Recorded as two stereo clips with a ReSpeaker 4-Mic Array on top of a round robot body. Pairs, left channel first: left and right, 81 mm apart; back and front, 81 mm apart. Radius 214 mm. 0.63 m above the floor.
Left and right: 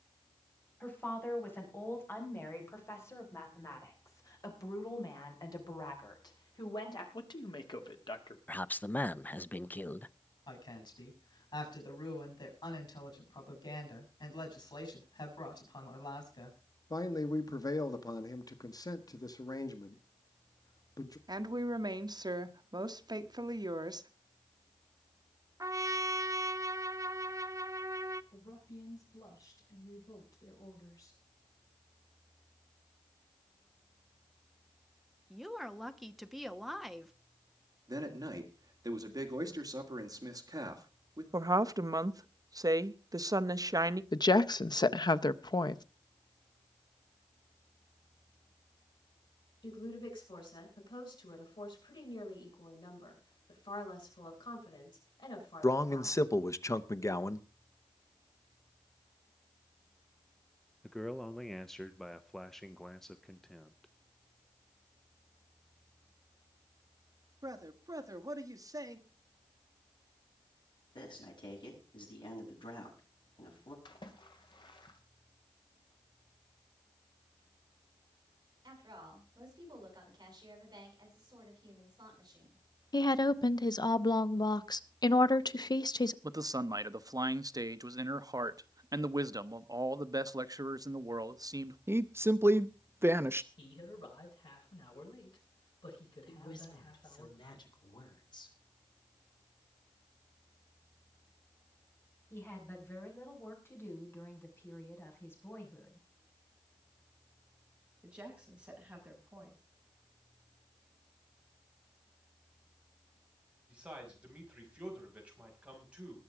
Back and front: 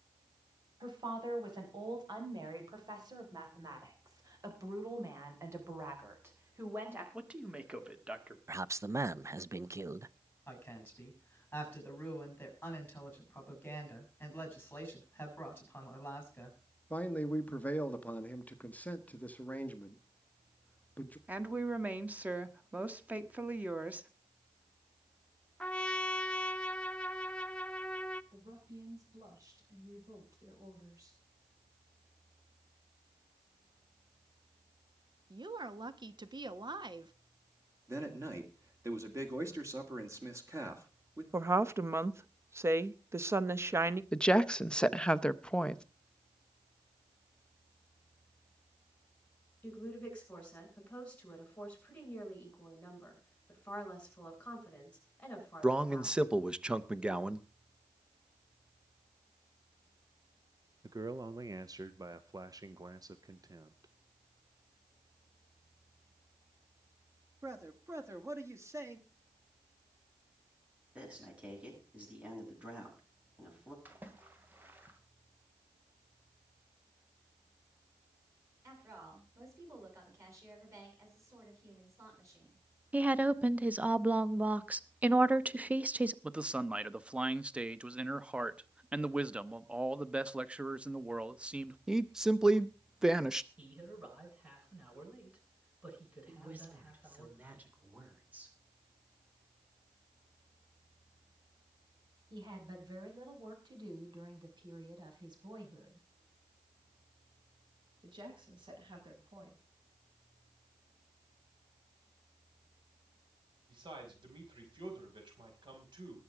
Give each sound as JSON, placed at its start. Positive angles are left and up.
{"t": 0.8, "sound": "a woman speaking", "azimuth_deg": 20, "distance_m": 5.5}
{"t": 7.1, "sound": "a man speaking", "azimuth_deg": 75, "distance_m": 2.5}
{"t": 8.5, "sound": "a man speaking", "azimuth_deg": 30, "distance_m": 0.8}
{"t": 10.5, "sound": "a woman speaking", "azimuth_deg": 115, "distance_m": 6.5}
{"t": 16.9, "sound": "a man speaking", "azimuth_deg": 110, "distance_m": 1.4}
{"t": 21.3, "sound": "a woman speaking", "azimuth_deg": -70, "distance_m": 1.5}
{"t": 25.6, "sound": "a trumpet", "azimuth_deg": -105, "distance_m": 1.1}
{"t": 28.3, "sound": "a woman speaking", "azimuth_deg": 50, "distance_m": 6.0}
{"t": 35.3, "sound": "a woman speaking", "azimuth_deg": 0, "distance_m": 1.4}
{"t": 37.9, "sound": "a man speaking", "azimuth_deg": -50, "distance_m": 2.5}
{"t": 41.3, "sound": "a woman speaking", "azimuth_deg": -55, "distance_m": 0.9}
{"t": 44.1, "sound": "a woman speaking", "azimuth_deg": 100, "distance_m": 0.9}
{"t": 49.6, "sound": "a woman speaking", "azimuth_deg": 105, "distance_m": 7.0}
{"t": 55.6, "sound": "a man speaking", "azimuth_deg": 75, "distance_m": 1.2}
{"t": 60.8, "sound": "a man speaking", "azimuth_deg": 5, "distance_m": 1.0}
{"t": 67.4, "sound": "a man speaking", "azimuth_deg": -50, "distance_m": 2.0}
{"t": 71.0, "sound": "a man speaking", "azimuth_deg": 75, "distance_m": 8.5}
{"t": 73.8, "sound": "a splash", "azimuth_deg": 65, "distance_m": 2.0}
{"t": 78.6, "sound": "a woman speaking", "azimuth_deg": -55, "distance_m": 8.0}
{"t": 82.9, "sound": "a woman speaking", "azimuth_deg": 70, "distance_m": 1.0}
{"t": 86.2, "sound": "a man speaking", "azimuth_deg": -70, "distance_m": 1.0}
{"t": 91.9, "sound": "a woman speaking", "azimuth_deg": -75, "distance_m": 0.8}
{"t": 93.6, "sound": "a man speaking", "azimuth_deg": 75, "distance_m": 9.0}
{"t": 96.3, "sound": "a woman speaking", "azimuth_deg": 70, "distance_m": 3.5}
{"t": 102.3, "sound": "a woman speaking", "azimuth_deg": 30, "distance_m": 5.0}
{"t": 108.0, "sound": "a woman speaking", "azimuth_deg": -15, "distance_m": 7.0}
{"t": 113.7, "sound": "a man speaking", "azimuth_deg": -15, "distance_m": 5.5}